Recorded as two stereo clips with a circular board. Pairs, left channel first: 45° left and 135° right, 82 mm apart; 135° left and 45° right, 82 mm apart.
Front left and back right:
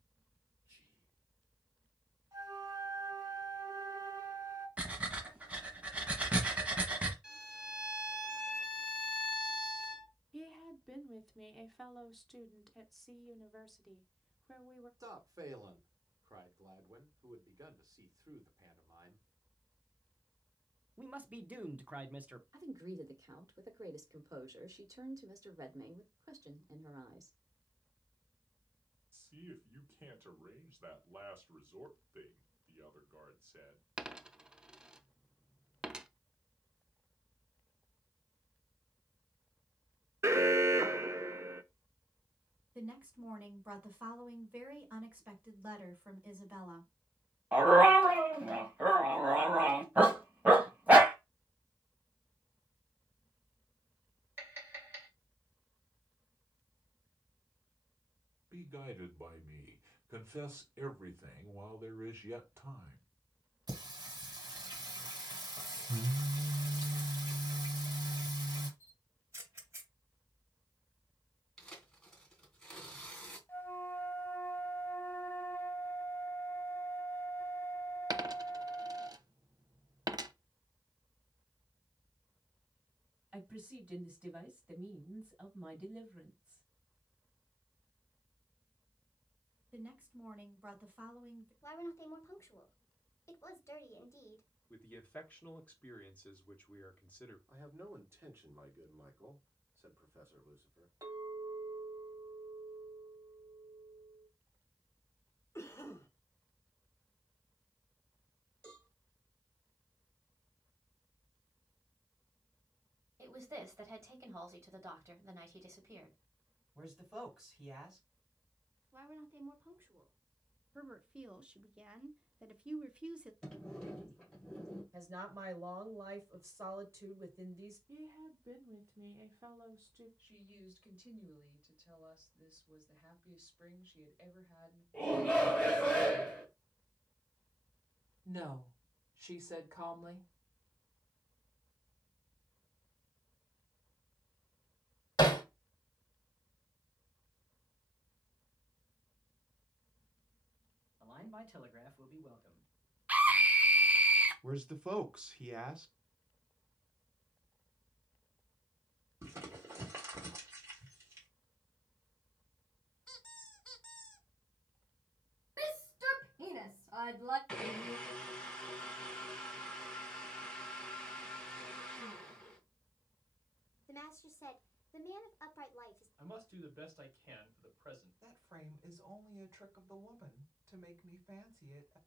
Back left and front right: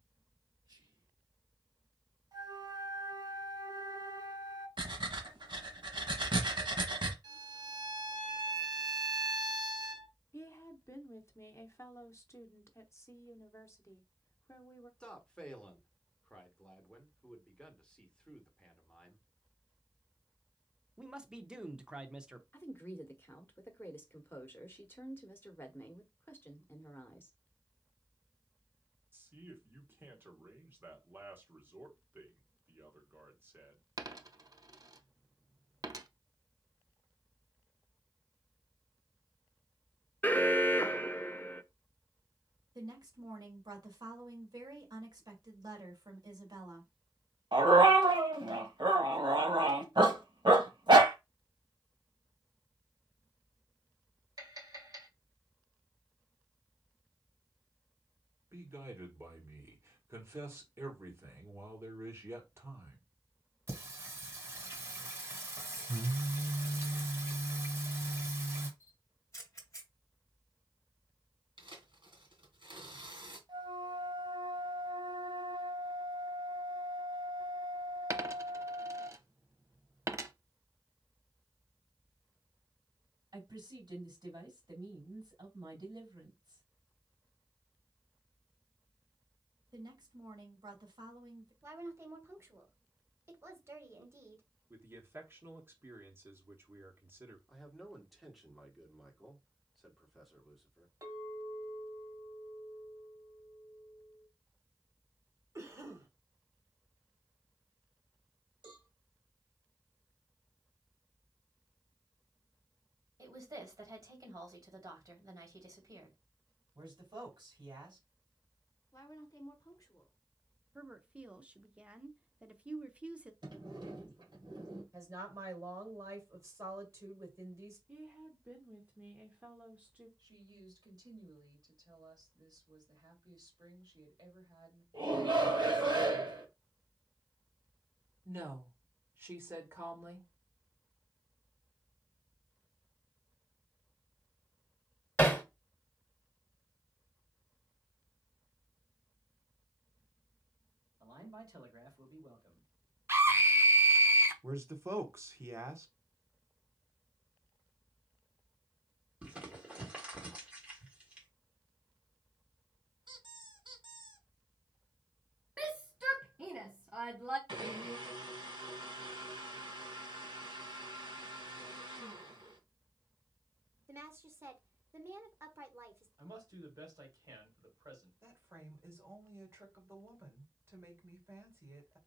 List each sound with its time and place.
0.7 s whispering: 80° right, 1.9 m
2.3 s a flute: 85° right, 1.9 m
4.8 s breathing: 60° right, 1.2 m
7.2 s a violin: 55° right, 1.8 m
10.3 s a woman speaking: 135° left, 0.9 m
15.0 s a man speaking: 150° right, 1.2 m
21.0 s a man speaking: 105° right, 0.7 m
22.5 s a woman speaking: 170° right, 1.2 m
29.1 s a man speaking: 90° right, 1.4 m
34.0 s a dropped coin: 55° right, 0.5 m
40.2 s an alarm: 165° right, 0.6 m
42.8 s a woman speaking: 65° right, 2.0 m
47.5 s a dog barking: 65° right, 1.3 m
54.4 s tapping: 75° right, 3 m
58.5 s a man speaking: 90° right, 1.8 m
63.7 s singing: 100° right, 1.6 m
68.8 s a camera shutter: straight behind, 1.5 m
71.6 s tearing paper: 40° right, 2.5 m
73.5 s a flute: 20° right, 0.5 m
78.1 s a dropped coin: 95° right, 0.6 m
83.3 s a woman speaking: 60° right, 3 m
89.7 s a woman speaking: 65° right, 2.0 m
91.6 s a woman speaking: straight ahead, 1.3 m
94.7 s a man speaking: 15° right, 1.1 m
97.5 s a man speaking: 135° right, 1.5 m
101.0 s a clink: 90° right, 1.9 m
105.5 s a cough: straight ahead, 1.3 m
108.6 s a cowbell: 35° right, 1.9 m
113.2 s a woman speaking: 80° right, 2.5 m
116.8 s a man speaking: 50° right, 3 m
118.9 s a woman speaking: 165° left, 1.4 m
120.8 s a woman speaking: 85° right, 0.7 m
123.4 s a sliding door: 40° right, 2.0 m
124.9 s a woman speaking: 85° right, 2 m
127.9 s a woman speaking: 105° right, 1.0 m
130.2 s a woman speaking: 65° right, 2.5 m
134.9 s a shout: 45° right, 2.5 m
138.2 s a woman speaking: 95° right, 1.8 m
145.2 s hammering: 70° left, 1.1 m
151.0 s a man speaking: 65° right, 2.5 m
153.1 s a scream: 75° right, 0.9 m
154.4 s a man speaking: 65° right, 0.9 m
159.2 s crumpling: 105° right, 1.6 m
163.1 s a squeak: 40° right, 2.5 m
165.6 s a shout: 115° right, 0.9 m
167.5 s a blender: 40° right, 2.5 m
173.9 s a woman speaking: straight ahead, 1.1 m
176.2 s a man speaking: 80° right, 2 m
178.2 s a woman speaking: 90° right, 2 m